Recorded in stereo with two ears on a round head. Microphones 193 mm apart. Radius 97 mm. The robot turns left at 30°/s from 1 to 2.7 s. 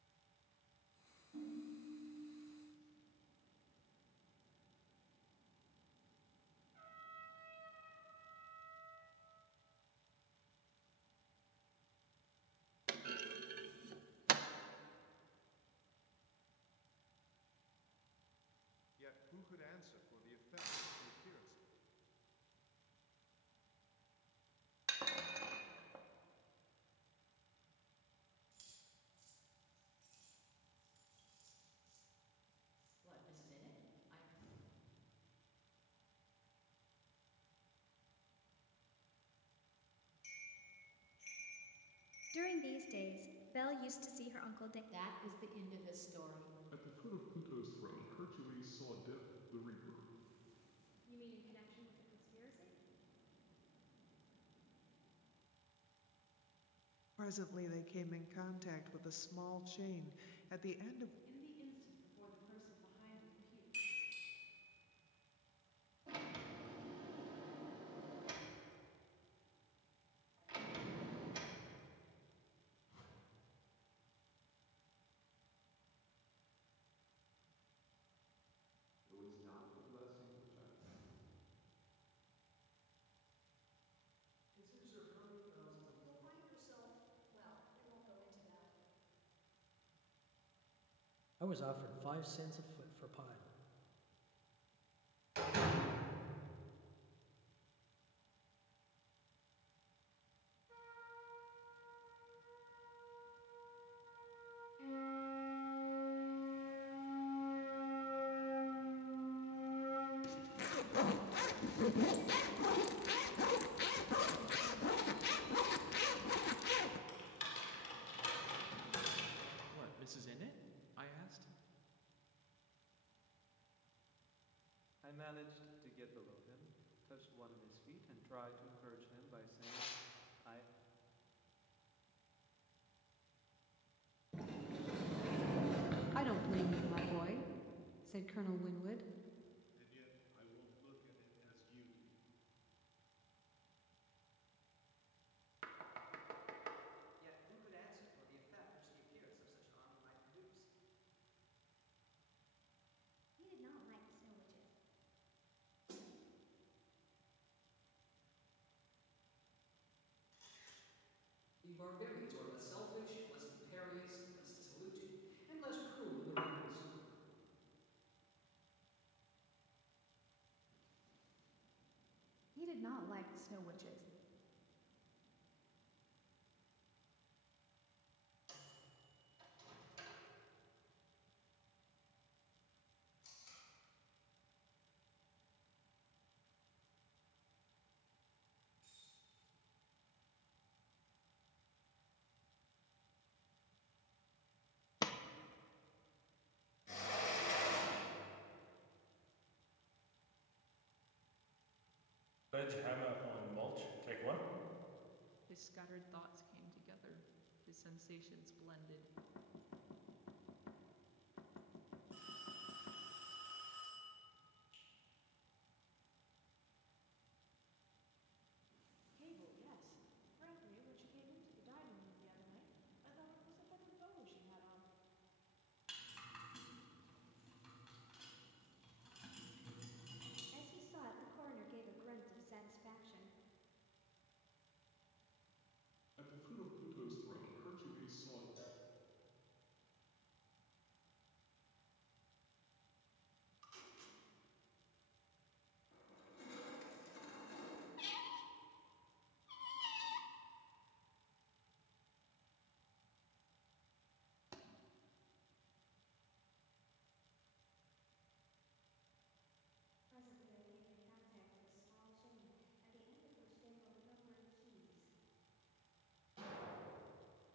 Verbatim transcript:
Yet who could answer for the effect of the appearance of it? What, Missus Innitt? I... During these days, Belle used to see her Uncle Dan. That is the end of this story. At the foot of Pluto's throne, Hercules saw Death, the Reaper. You mean in connection with the conspiracy? Presently, they came in contact with a small chain at the end of... In the instant before the person behind it appeared. It was not the blessing which I found. Contingent of how many thousands of... You'll find yourself... well, we won't go into that. I was offered five cents a foot for pile. What, Missus Innitt? I asked. I managed to get below him, touched one of his feet, and tried to encourage him by saying, I... I don't blame you, my boy, said Colonel Winwood. And yet I won't look at it as you do. Yet who could answer for the effect which the appearance of such an army might produce? He did not like snow witches. The barbarians are less selfish, less imperious, less dissolute, and less cruel than the Romans. He did not like the snow witches. Sledgehammer on mulch, take one. His scattered thoughts came together. His sensations blended. Cable, yes. Rang me when she came into the dining room the other night. I thought it was a leather boa she had on. As he saw it, the coroner gave a grunt of satisfaction. At the foot of Pluto's throne, Hercules saw... Presently they came in contact with a small chain, at the end of which dangled a number of keys.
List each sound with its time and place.
1.3 s a ringtone: 50° right (ahead or behind), 5.5 m; by 2.2 s 25° right (ahead or behind), 5.5 m
6.7 s a trumpet: 45° right (ahead or behind), 4.5 m
12.9 s a clunk: 40° right (ahead or behind), 0.5 m
19.0 s a man speaking: 55° left (ahead or behind), 0.8 m
20.6 s a camera shutter: 40° right (ahead or behind), 4 m
24.9 s dishes clattering: 15° right (ahead or behind), 0.8 m
28.5 s keys jangling: 90° right, 3.5 m
33.0 s a woman speaking: centre (ahead or behind), 4.5 m
34.4 s an explosion: 85° left, 3.5 m
40.2 s a bell: 35° left (ahead or behind), 6 m
42.3 s a woman speaking: 45° left (ahead or behind), 0.6 m
44.9 s a woman speaking: 35° right (ahead or behind), 1.4 m
46.7 s a man speaking: 60° left (ahead or behind), 1.0 m
51.1 s a woman speaking: 10° left (ahead or behind), 1.2 m
57.2 s a woman speaking: 60° left (ahead or behind), 0.5 m
61.3 s a woman speaking: 40° left (ahead or behind), 2.5 m
63.7 s a chime: 35° left (ahead or behind), 4 m
66.1 s a sliding door: 20° right (ahead or behind), 1.3 m
72.9 s a whoosh: 70° left (ahead or behind), 2.5 m
79.0 s a man speaking: centre (ahead or behind), 5 m
80.8 s an explosion: 80° right, 4 m
84.5 s a man speaking: 45° right (ahead or behind), 4.5 m
86.0 s a woman speaking: 50° right (ahead or behind), 4 m
91.4 s a man speaking: 25° right (ahead or behind), 0.7 m
95.3 s a door slam: 50° right (ahead or behind), 5 m
100.7 s a trumpet: 15° right (ahead or behind), 1.4 m
104.8 s a flute: 30° left (ahead or behind), 1.3 m
110.2 s a zipper: 50° left (ahead or behind), 0.6 m
117.1 s typing on a keyboard: 40° left (ahead or behind), 2.5 m
119.7 s a woman speaking: 60° right (ahead or behind), 0.9 m
125.0 s a man speaking: 10° right (ahead or behind), 1.2 m
129.6 s tearing paper: 25° left (ahead or behind), 0.9 m
134.3 s a sliding door: 5° right (ahead or behind), 2 m
136.2 s a woman speaking: 5° left (ahead or behind), 1.0 m
139.8 s a man speaking: 60° left (ahead or behind), 1.6 m
145.6 s knocking: 40° right (ahead or behind), 1.1 m
147.2 s a man speaking: 65° right (ahead or behind), 2.5 m
153.4 s a woman speaking: 35° right (ahead or behind), 1.7 m
155.9 s a snare drum: 75° right (ahead or behind), 1.7 m
160.3 s a camera shutter: 15° left (ahead or behind), 4 m
161.6 s a man speaking: 20° left (ahead or behind), 4 m
166.4 s a piano: 25° left (ahead or behind), 0.9 m
172.6 s a woman speaking: 15° right (ahead or behind), 0.9 m
178.5 s a microwave: 25° right (ahead or behind), 2 m
183.2 s tape being pulled: 50° left (ahead or behind), 4.5 m
188.8 s keys jangling: 40° right (ahead or behind), 5.5 m
195.0 s a pop: 20° left (ahead or behind), 0.5 m
196.9 s a sliding door: 40° left (ahead or behind), 3.5 m
202.5 s hammering: 40° right (ahead or behind), 1.5 m
205.5 s a woman speaking: 65° right (ahead or behind), 0.8 m
209.2 s knocking: 65° left (ahead or behind), 0.7 m
212.1 s a phone ringing: 10° right (ahead or behind), 3.5 m
214.7 s a finger snap: 75° left (ahead or behind), 6 m
219.2 s a woman speaking: 30° right (ahead or behind), 1.4 m
225.9 s a rattle: 5° right (ahead or behind), 3 m
230.5 s a woman speaking: 30° right (ahead or behind), 1.3 m
236.2 s a man speaking: 25° left (ahead or behind), 2.5 m
238.6 s a cowbell: 25° left (ahead or behind), 3.5 m
243.6 s tape being pulled: 65° right (ahead or behind), 2 m
245.9 s crushing: 50° left (ahead or behind), 2 m
248.0 s a squeak: 50° left (ahead or behind), 0.7 m
254.5 s a thud: 15° right (ahead or behind), 1.1 m
260.1 s a woman speaking: centre (ahead or behind), 4.5 m
266.4 s an explosion: 25° right (ahead or behind), 5 m